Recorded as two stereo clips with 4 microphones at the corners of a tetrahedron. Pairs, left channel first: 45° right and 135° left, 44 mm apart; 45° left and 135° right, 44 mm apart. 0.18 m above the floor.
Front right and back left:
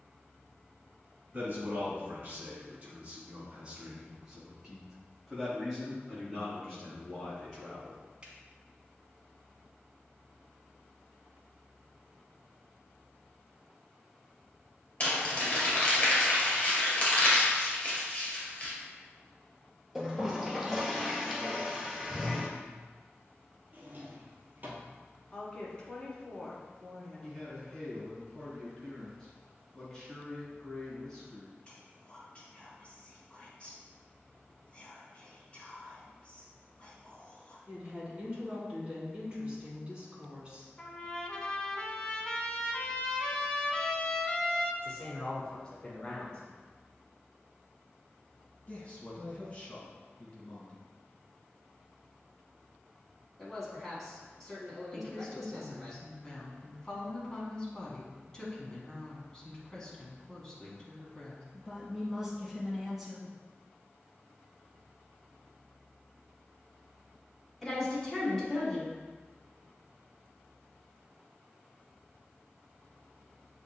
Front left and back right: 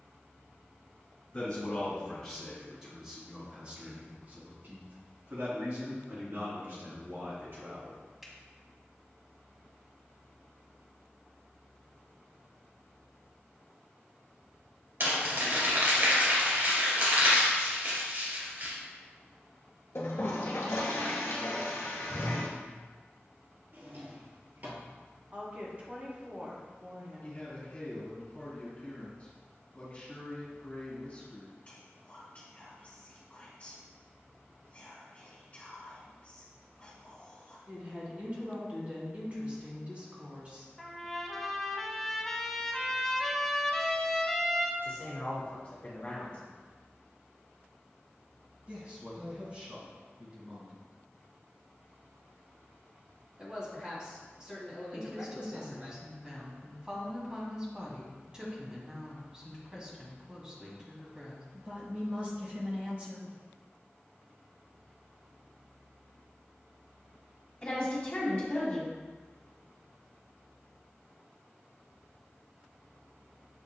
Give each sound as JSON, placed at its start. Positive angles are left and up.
{"t": 1.3, "sound": "a man speaking", "azimuth_deg": 105, "distance_m": 1.9}
{"t": 8.2, "sound": "a finger snap", "azimuth_deg": 145, "distance_m": 0.9}
{"t": 15.0, "sound": "crumpling", "azimuth_deg": -105, "distance_m": 1.8}
{"t": 19.9, "sound": "a toilet flushing", "azimuth_deg": 50, "distance_m": 1.0}
{"t": 23.7, "sound": "a drawer", "azimuth_deg": 180, "distance_m": 1.0}
{"t": 25.3, "sound": "a woman speaking", "azimuth_deg": -105, "distance_m": 1.4}
{"t": 27.2, "sound": "a man speaking", "azimuth_deg": 15, "distance_m": 1.9}
{"t": 31.6, "sound": "whispering", "azimuth_deg": 15, "distance_m": 1.9}
{"t": 37.7, "sound": "a woman speaking", "azimuth_deg": -170, "distance_m": 1.8}
{"t": 40.8, "sound": "a trumpet", "azimuth_deg": -40, "distance_m": 0.5}
{"t": 44.8, "sound": "a man speaking", "azimuth_deg": 5, "distance_m": 1.3}
{"t": 48.7, "sound": "a man speaking", "azimuth_deg": -90, "distance_m": 2.0}
{"t": 53.4, "sound": "a man speaking", "azimuth_deg": -125, "distance_m": 1.6}
{"t": 54.9, "sound": "a woman speaking", "azimuth_deg": -90, "distance_m": 1.1}
{"t": 61.5, "sound": "a woman speaking", "azimuth_deg": -150, "distance_m": 1.4}
{"t": 67.6, "sound": "a woman speaking", "azimuth_deg": 25, "distance_m": 1.7}